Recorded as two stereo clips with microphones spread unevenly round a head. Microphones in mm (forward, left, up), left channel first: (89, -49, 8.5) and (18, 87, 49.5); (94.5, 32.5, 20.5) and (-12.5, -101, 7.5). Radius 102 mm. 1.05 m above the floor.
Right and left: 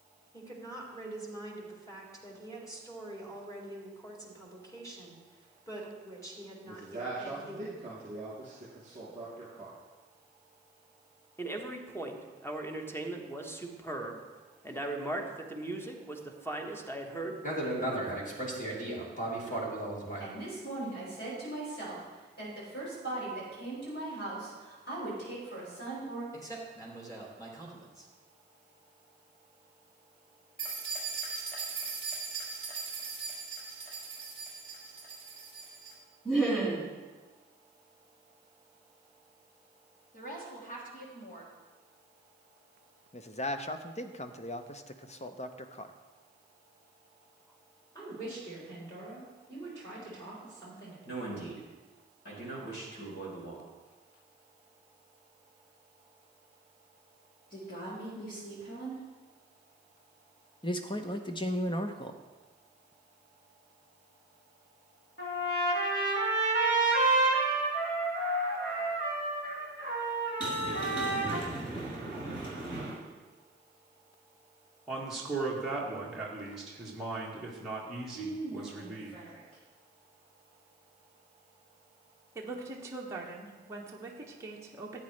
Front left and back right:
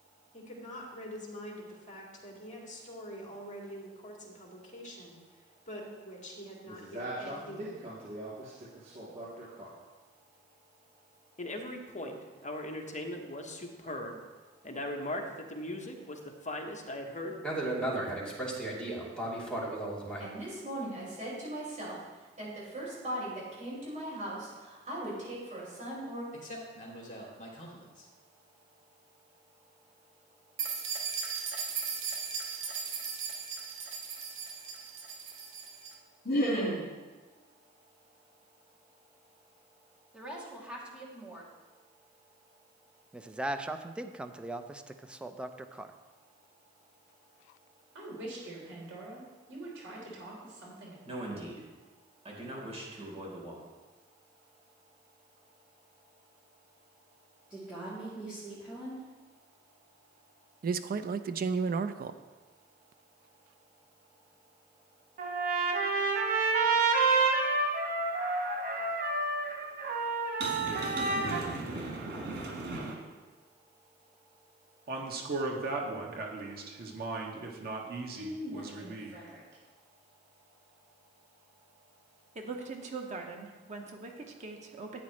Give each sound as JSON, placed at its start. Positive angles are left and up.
{"t": 0.3, "sound": "a woman speaking", "azimuth_deg": 5, "distance_m": 2.5}
{"t": 6.7, "sound": "a man speaking", "azimuth_deg": 180, "distance_m": 2.5}
{"t": 11.4, "sound": "a man speaking", "azimuth_deg": 5, "distance_m": 1.3}
{"t": 17.4, "sound": "a man speaking", "azimuth_deg": -35, "distance_m": 3.0}
{"t": 20.2, "sound": "a woman speaking", "azimuth_deg": -85, "distance_m": 5.5}
{"t": 26.3, "sound": "a man speaking", "azimuth_deg": 5, "distance_m": 3.0}
{"t": 30.6, "sound": "keys jangling", "azimuth_deg": -145, "distance_m": 1.5}
{"t": 36.2, "sound": "laughter", "azimuth_deg": 25, "distance_m": 2.5}
{"t": 40.1, "sound": "a woman speaking", "azimuth_deg": -45, "distance_m": 2.5}
{"t": 43.1, "sound": "a man speaking", "azimuth_deg": -50, "distance_m": 0.7}
{"t": 48.0, "sound": "a woman speaking", "azimuth_deg": -135, "distance_m": 3.5}
{"t": 51.0, "sound": "a man speaking", "azimuth_deg": -75, "distance_m": 4.0}
{"t": 57.5, "sound": "a woman speaking", "azimuth_deg": -45, "distance_m": 3.0}
{"t": 60.6, "sound": "a man speaking", "azimuth_deg": -110, "distance_m": 0.6}
{"t": 65.2, "sound": "a trumpet", "azimuth_deg": -105, "distance_m": 1.6}
{"t": 70.4, "sound": "a bell", "azimuth_deg": -135, "distance_m": 1.7}
{"t": 74.9, "sound": "a man speaking", "azimuth_deg": -145, "distance_m": 1.5}
{"t": 78.1, "sound": "a woman speaking", "azimuth_deg": -120, "distance_m": 4.0}
{"t": 82.3, "sound": "a woman speaking", "azimuth_deg": -160, "distance_m": 1.0}